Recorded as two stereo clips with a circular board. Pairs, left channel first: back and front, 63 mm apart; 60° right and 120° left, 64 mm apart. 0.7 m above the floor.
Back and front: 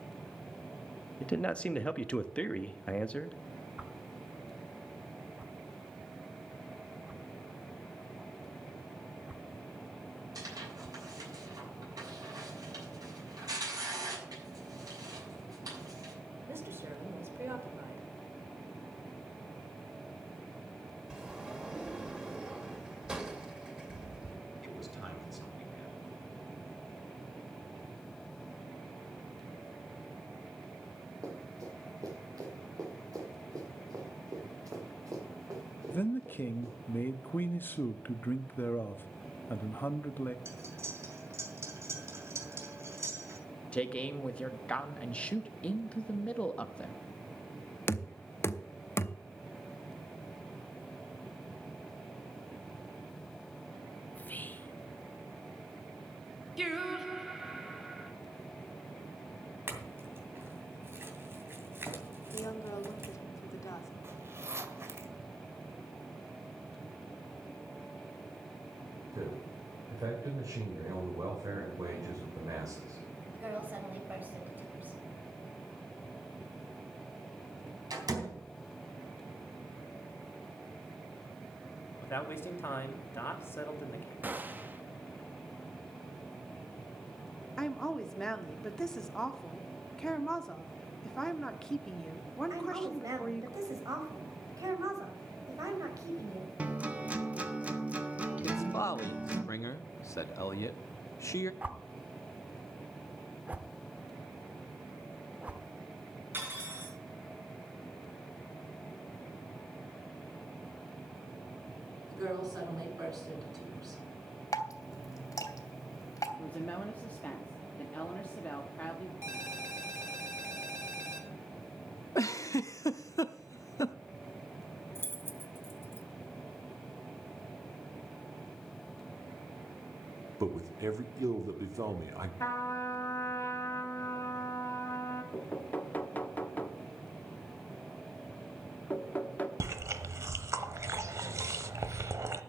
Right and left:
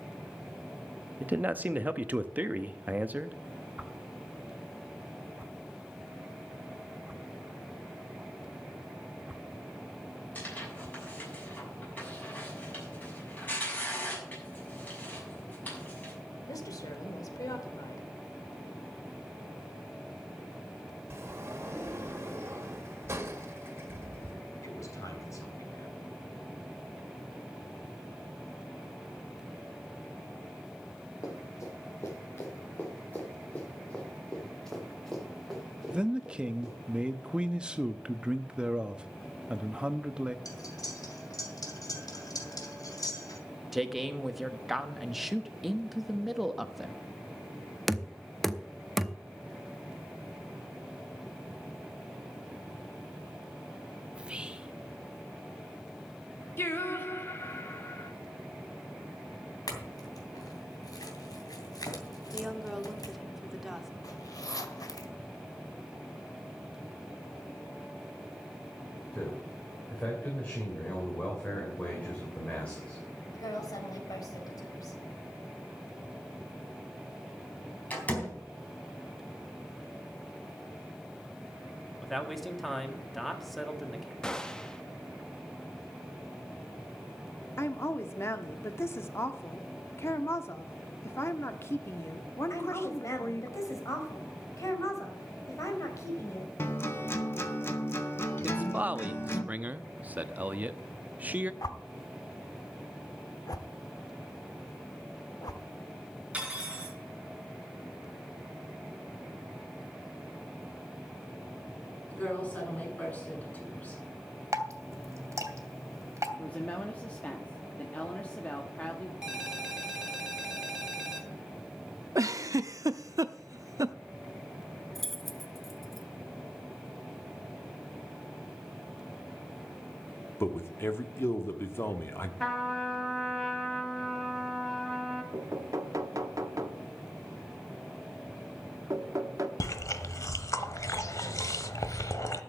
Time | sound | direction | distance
1.2 | a man speaking | 130° left | 0.7 m
3.8 | a whoosh | 65° left | 0.9 m
10.3 | tearing paper | 5° left | 7 m
16.5 | a woman speaking | 50° right | 2.5 m
21.1 | a sliding door | 75° left | 2.0 m
24.6 | a man speaking | 90° right | 5.5 m
31.2 | running footsteps | 25° right | 4 m
35.9 | a man speaking | straight behind | 0.7 m
40.5 | cutlery clinking | 45° right | 2.5 m
43.7 | a man speaking | 165° right | 1.0 m
47.9 | knocking | 150° right | 0.8 m
54.1 | whispering | 170° left | 0.6 m
56.6 | singing | 85° right | 1.3 m
59.7 | a clink | 50° right | 2.5 m
62.3 | a woman speaking | 155° right | 1.4 m
64.0 | a zipper | 45° right | 1.6 m
69.1 | a man speaking | 10° left | 3 m
73.3 | a woman speaking | 60° right | 4.5 m
77.9 | a door slam | 5° left | 3.5 m
82.0 | a man speaking | 150° right | 1.6 m
84.2 | a gunshot | 10° left | 0.7 m
87.6 | a woman speaking | 100° right | 1.2 m
92.5 | a woman speaking | 25° right | 3 m
96.6 | a guitar | 50° right | 1.3 m
98.4 | a man speaking | 175° left | 0.7 m
101.6 | a whoosh | 70° right | 0.7 m
106.3 | cutlery clinking | 50° left | 7 m
112.1 | a woman speaking | 10° left | 9 m
114.5 | dripping | 160° left | 2.0 m
116.4 | a woman speaking | 120° right | 1.0 m
119.2 | a ringtone | 40° left | 2.5 m
122.2 | a giggle | 150° left | 0.5 m
125.0 | keys jangling | 145° right | 0.8 m
130.4 | a man speaking | 10° right | 1.2 m
132.4 | a trumpet | 140° right | 1.8 m
135.3 | knocking | 120° left | 1.1 m
139.6 | chewing | 35° right | 1.0 m